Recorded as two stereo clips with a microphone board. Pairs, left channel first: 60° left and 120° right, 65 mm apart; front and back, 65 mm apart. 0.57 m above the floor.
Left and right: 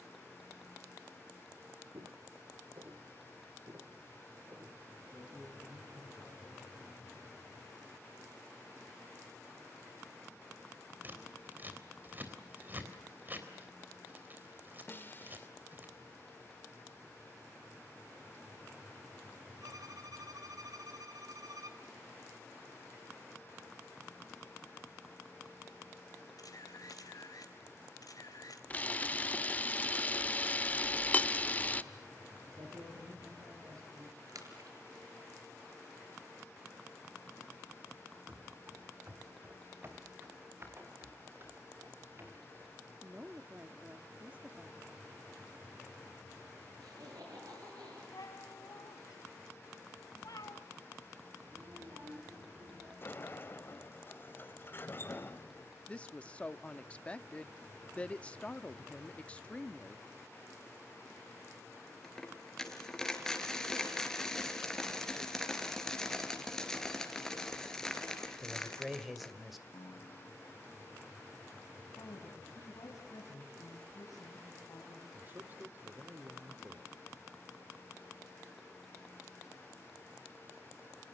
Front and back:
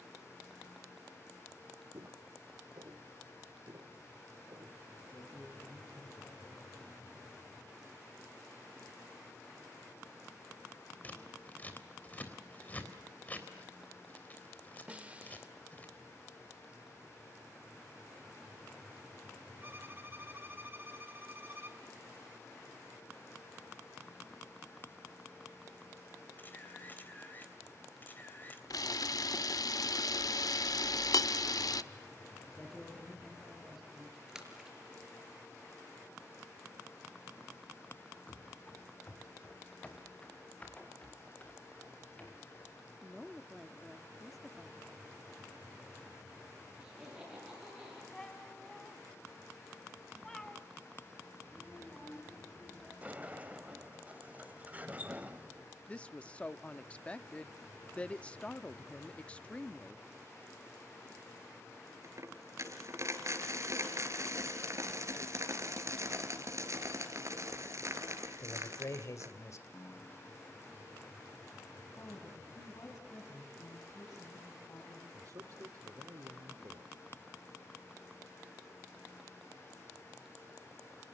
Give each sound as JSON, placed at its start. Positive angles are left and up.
{"t": 1.9, "sound": "footsteps", "azimuth_deg": -150, "distance_m": 2.5}
{"t": 5.0, "sound": "a man speaking", "azimuth_deg": -45, "distance_m": 8.5}
{"t": 11.0, "sound": "scissors", "azimuth_deg": -65, "distance_m": 3.5}
{"t": 14.9, "sound": "a snare drum", "azimuth_deg": 115, "distance_m": 1.5}
{"t": 19.6, "sound": "a violin", "azimuth_deg": -125, "distance_m": 3.0}
{"t": 26.4, "sound": "a camera shutter", "azimuth_deg": 60, "distance_m": 3.0}
{"t": 28.7, "sound": "a camera shutter", "azimuth_deg": -5, "distance_m": 0.9}
{"t": 32.5, "sound": "a man speaking", "azimuth_deg": -90, "distance_m": 8.5}
{"t": 34.3, "sound": "a splash", "azimuth_deg": -100, "distance_m": 4.0}
{"t": 38.3, "sound": "running footsteps", "azimuth_deg": -65, "distance_m": 2.0}
{"t": 43.0, "sound": "a woman speaking", "azimuth_deg": -90, "distance_m": 0.7}
{"t": 46.8, "sound": "laughter", "azimuth_deg": -100, "distance_m": 8.5}
{"t": 48.1, "sound": "a cat meowing", "azimuth_deg": 80, "distance_m": 2.0}
{"t": 51.4, "sound": "a child speaking", "azimuth_deg": -85, "distance_m": 10.0}
{"t": 53.0, "sound": "a sliding door", "azimuth_deg": 115, "distance_m": 1.5}
{"t": 55.9, "sound": "a woman speaking", "azimuth_deg": 30, "distance_m": 0.7}
{"t": 62.0, "sound": "a dropped coin", "azimuth_deg": 140, "distance_m": 2.5}
{"t": 68.4, "sound": "a man speaking", "azimuth_deg": -35, "distance_m": 2.5}
{"t": 69.7, "sound": "a piano", "azimuth_deg": 55, "distance_m": 8.0}
{"t": 72.0, "sound": "a woman speaking", "azimuth_deg": 40, "distance_m": 5.5}
{"t": 75.1, "sound": "a man speaking", "azimuth_deg": -175, "distance_m": 1.6}